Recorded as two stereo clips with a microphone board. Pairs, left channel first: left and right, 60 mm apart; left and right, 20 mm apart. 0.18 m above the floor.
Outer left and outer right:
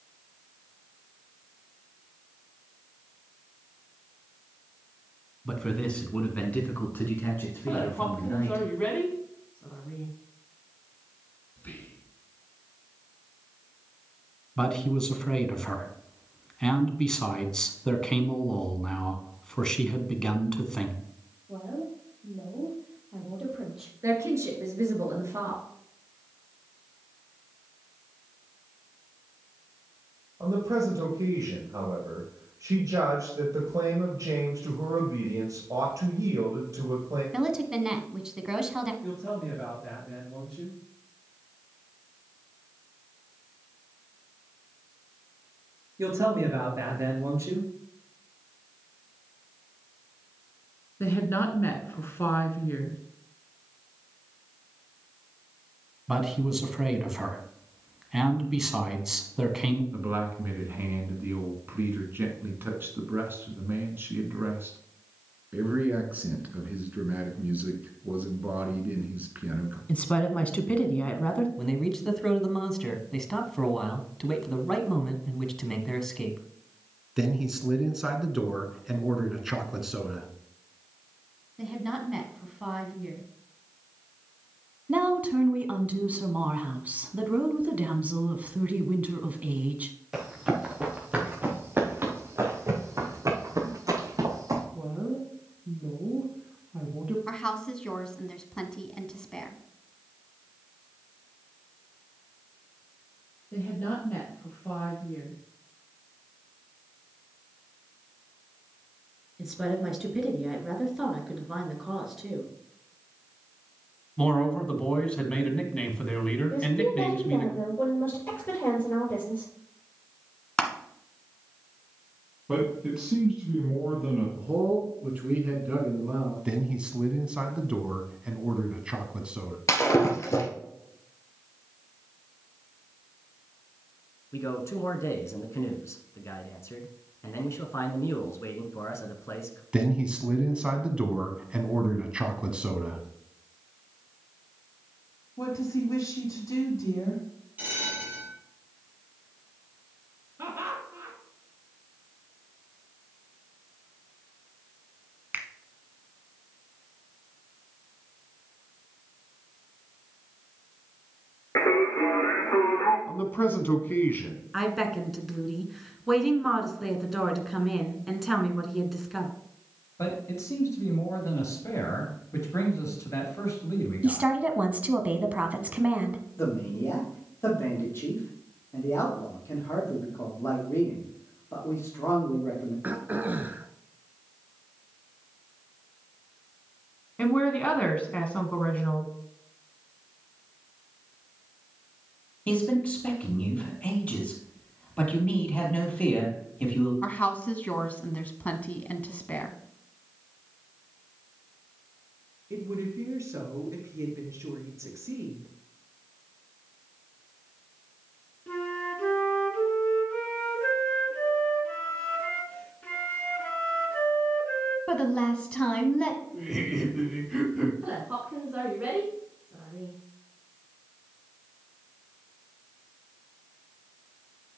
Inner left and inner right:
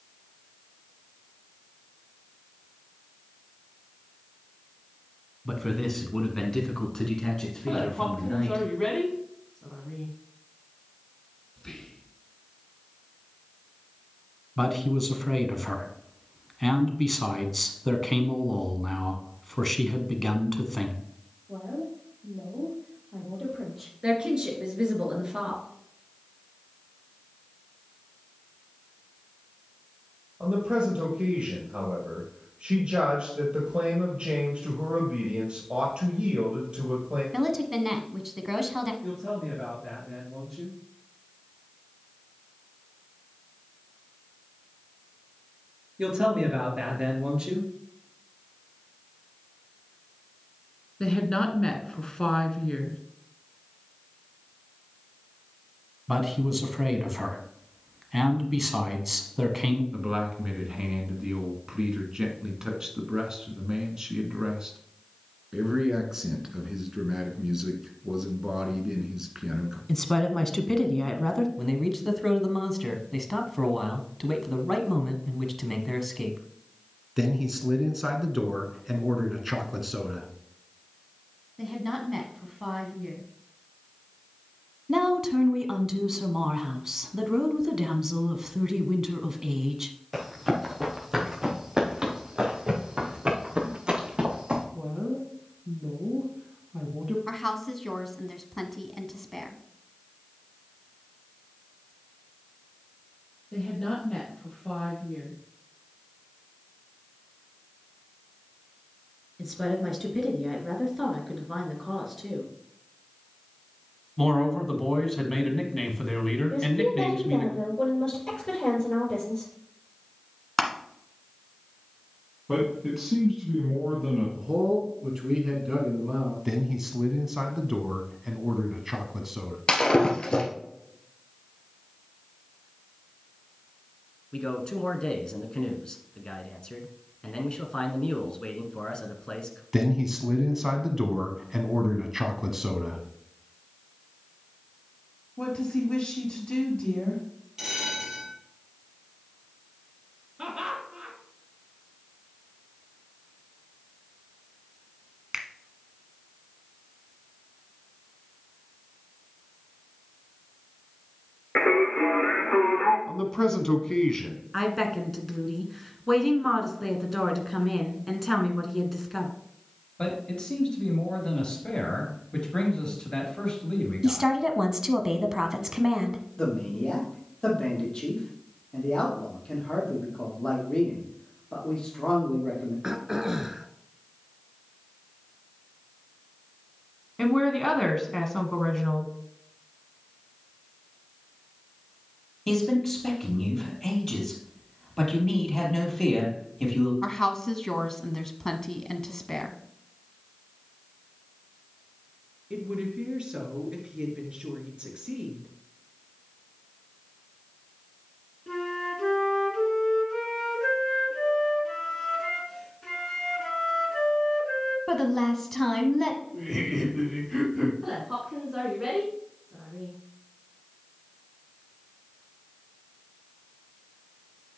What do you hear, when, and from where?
5.5 s a man speaking: 5° left (ahead or behind), 1.3 m; by 8.7 s 45° left (ahead or behind), 2.5 m
7.7 s a woman speaking: 25° left (ahead or behind), 1.4 m
11.6 s whispering: 30° left (ahead or behind), 1.6 m
14.6 s a man speaking: 10° left (ahead or behind), 1.4 m
21.5 s a woman speaking: 10° right (ahead or behind), 5 m
24.0 s a woman speaking: 55° right (ahead or behind), 3 m
30.4 s a man speaking: 75° right (ahead or behind), 3.5 m
37.3 s a woman speaking: 10° right (ahead or behind), 1.3 m
39.0 s a man speaking: centre (ahead or behind), 3 m
46.0 s a man speaking: 55° right (ahead or behind), 3.5 m
51.0 s a woman speaking: 40° left (ahead or behind), 1.6 m
56.1 s a man speaking: 10° right (ahead or behind), 1.4 m
59.9 s a man speaking: 40° right (ahead or behind), 2 m
65.5 s a man speaking: 30° right (ahead or behind), 2.0 m
69.9 s a woman speaking: 20° left (ahead or behind), 1.3 m
71.6 s a man speaking: 5° left (ahead or behind), 1.3 m
77.2 s a man speaking: 5° right (ahead or behind), 1.6 m
81.6 s a woman speaking: 5° right (ahead or behind), 1.4 m
84.9 s a woman speaking: 25° right (ahead or behind), 1.2 m
90.1 s running footsteps: 5° right (ahead or behind), 4 m; by 94.7 s 70° right (ahead or behind), 5 m
94.8 s a woman speaking: 20° right (ahead or behind), 1.7 m
97.3 s a woman speaking: 10° left (ahead or behind), 1.2 m
103.5 s a woman speaking: 30° left (ahead or behind), 4 m
109.4 s a woman speaking: 5° right (ahead or behind), 2.5 m
114.2 s a man speaking: 15° left (ahead or behind), 1.7 m
116.5 s a woman speaking: 30° left (ahead or behind), 5.5 m
120.6 s crushing: 10° left (ahead or behind), 1.6 m
122.5 s a man speaking: 10° right (ahead or behind), 2 m
124.4 s a man speaking: 25° right (ahead or behind), 2 m
126.5 s a man speaking: 20° right (ahead or behind), 1.0 m
129.7 s breaking glass: 55° left (ahead or behind), 2 m
134.3 s a man speaking: 50° left (ahead or behind), 1.6 m
139.7 s a man speaking: 20° right (ahead or behind), 1.1 m
145.4 s a woman speaking: 70° left (ahead or behind), 3.5 m
147.6 s a bell: 30° right (ahead or behind), 4.5 m
150.4 s laughter: 50° right (ahead or behind), 2.5 m
155.3 s a finger snap: 30° right (ahead or behind), 1.2 m
161.6 s singing: 70° left (ahead or behind), 4.5 m
163.1 s a man speaking: 30° left (ahead or behind), 1.3 m
164.5 s a woman speaking: centre (ahead or behind), 1.6 m
170.0 s a man speaking: 55° left (ahead or behind), 3.5 m
174.0 s a woman speaking: 25° right (ahead or behind), 1.1 m
176.4 s a man speaking: 45° left (ahead or behind), 5 m
182.8 s throat clearing: 30° right (ahead or behind), 1.0 m
187.2 s a woman speaking: 20° left (ahead or behind), 1.4 m
192.5 s a man speaking: 20° left (ahead or behind), 3.5 m
197.0 s a woman speaking: 25° left (ahead or behind), 1.1 m
202.5 s a woman speaking: 55° right (ahead or behind), 3 m
208.5 s a flute: 25° left (ahead or behind), 2.5 m
214.9 s a woman speaking: 15° left (ahead or behind), 1.1 m
216.3 s laughter: 5° right (ahead or behind), 4.5 m
217.8 s a woman speaking: 25° right (ahead or behind), 1.9 m